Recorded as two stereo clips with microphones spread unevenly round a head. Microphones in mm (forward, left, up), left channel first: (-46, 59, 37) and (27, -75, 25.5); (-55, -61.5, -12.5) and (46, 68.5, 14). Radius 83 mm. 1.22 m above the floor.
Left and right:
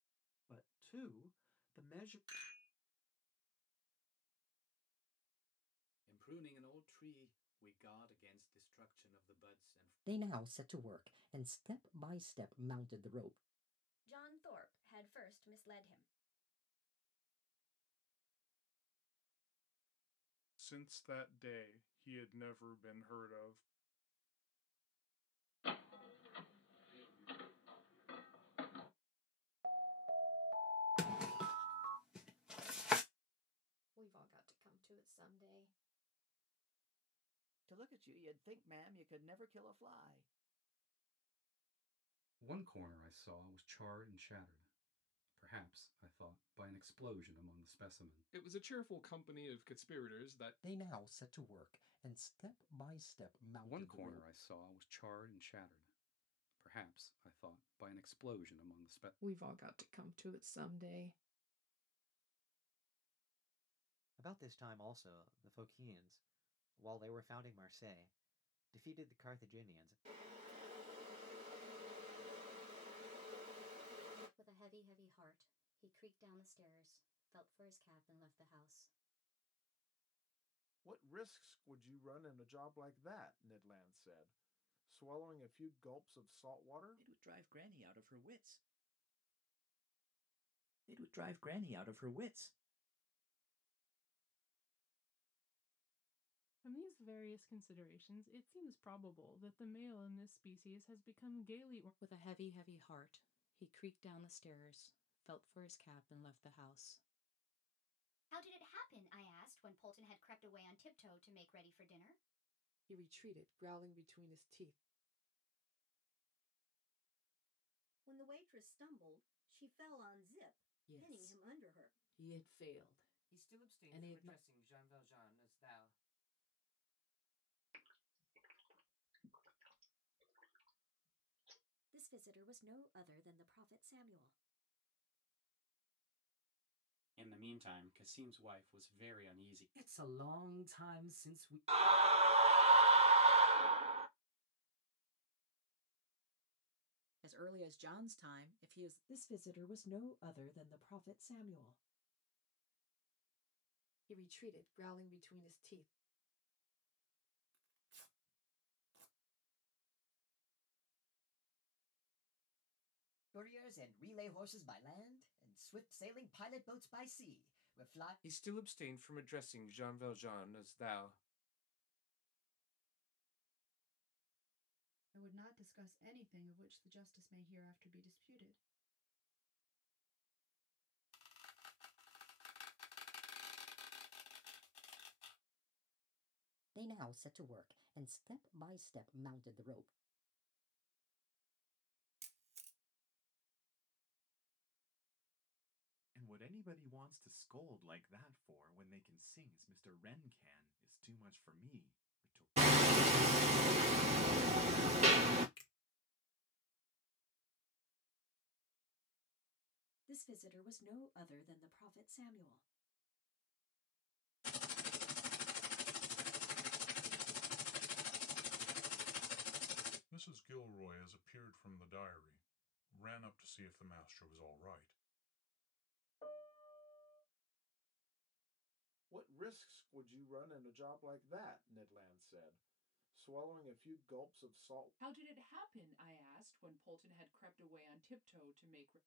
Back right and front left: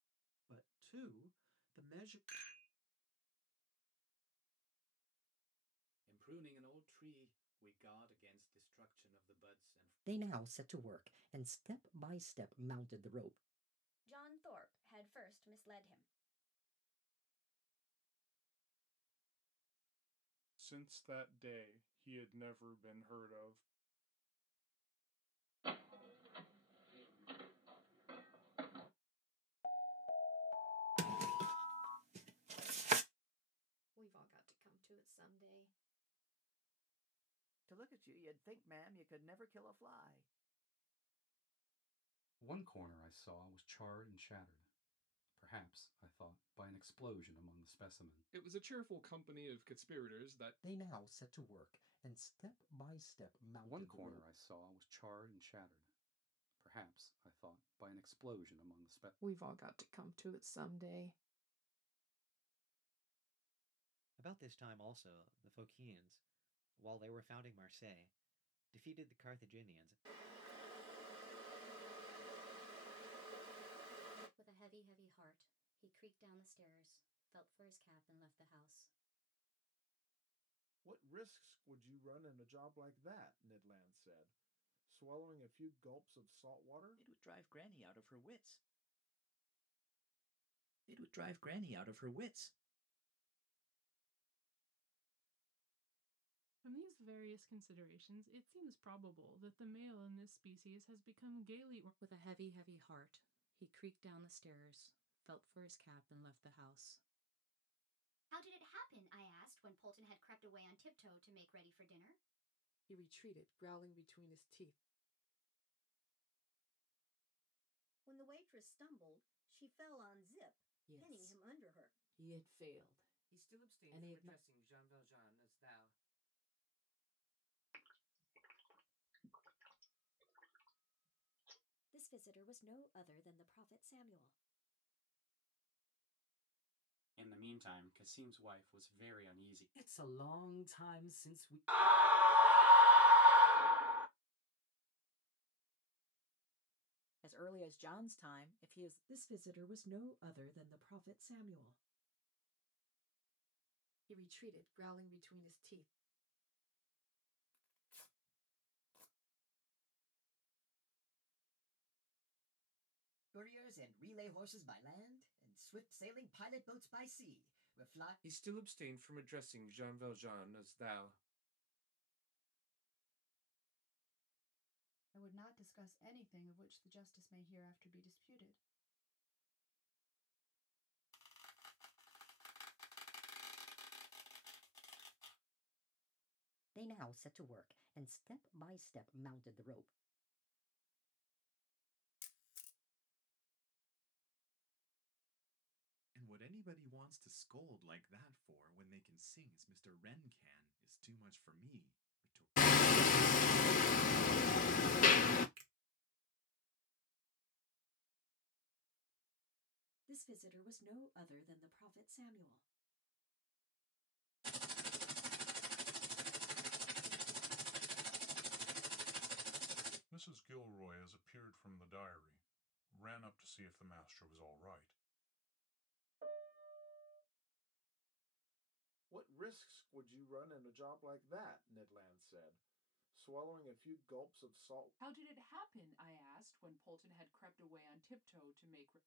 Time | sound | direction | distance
0.5 | a man speaking | 40° left | 0.9 m
2.3 | a rattle | straight ahead | 1.3 m
6.1 | a man speaking | 95° left | 1.2 m
10.1 | a man speaking | straight ahead | 0.7 m
14.1 | a woman speaking | 140° left | 1.2 m
20.6 | a man speaking | 110° left | 0.8 m
25.6 | a door slam | 115° left | 1.2 m
29.6 | an alarm | 75° right | 1.2 m
31.0 | a drawer | 25° left | 0.6 m
34.0 | a woman speaking | straight ahead | 1.5 m
37.7 | a man speaking | 30° right | 0.7 m
42.4 | a man speaking | 65° right | 1.2 m
48.3 | a man speaking | 90° left | 0.8 m
50.6 | a man speaking | straight behind | 0.9 m
53.6 | a man speaking | 125° left | 0.6 m
59.2 | a woman speaking | 20° right | 0.7 m
64.2 | a man speaking | 5° left | 0.6 m
70.0 | boiling | 10° right | 1.6 m
74.4 | a woman speaking | 5° left | 1.4 m
80.8 | a man speaking | 20° left | 0.7 m
87.0 | a man speaking | 50° right | 0.7 m
90.9 | a man speaking | 15° left | 0.7 m
96.6 | a woman speaking | 40° left | 0.5 m
102.0 | a woman speaking | 75° left | 0.8 m
108.3 | a woman speaking | 70° left | 1.6 m
112.9 | a woman speaking | 85° right | 0.7 m
118.1 | a woman speaking | 20° right | 1.3 m
120.9 | a woman speaking | 130° left | 1.1 m
123.3 | a man speaking | 70° left | 1.6 m
127.7 | a gasp | 10° right | 1.2 m
131.9 | a woman speaking | 75° right | 0.7 m
137.2 | a man speaking | 15° right | 1.6 m
139.8 | a man speaking | 85° right | 1.1 m
141.7 | a scream | 35° right | 0.7 m
147.2 | a woman speaking | 50° right | 0.7 m
149.1 | a woman speaking | 65° left | 0.7 m
154.1 | a woman speaking | 70° left | 1.3 m
157.5 | tearing paper | 45° right | 1.1 m
163.3 | a man speaking | 60° left | 1.5 m
168.2 | a man speaking | 90° left | 0.8 m
175.1 | a woman speaking | 60° right | 1.2 m
181.1 | a squeak | 160° left | 1.2 m
186.8 | a man speaking | 65° right | 0.6 m
192.2 | a camera shutter | 110° right | 0.5 m
196.2 | a man speaking | 20° left | 0.7 m
202.6 | hammering | 100° right | 0.7 m
205.6 | a finger snap | 60° left | 1.2 m
210.1 | a woman speaking | 90° left | 1.6 m
214.4 | typing on a keyboard | 90° left | 1.5 m
220.1 | a man speaking | 145° left | 1.3 m
226.2 | a piano | 70° left | 1.5 m
229.1 | a man speaking | 10° right | 1.4 m
235.0 | a woman speaking | 25° right | 1.4 m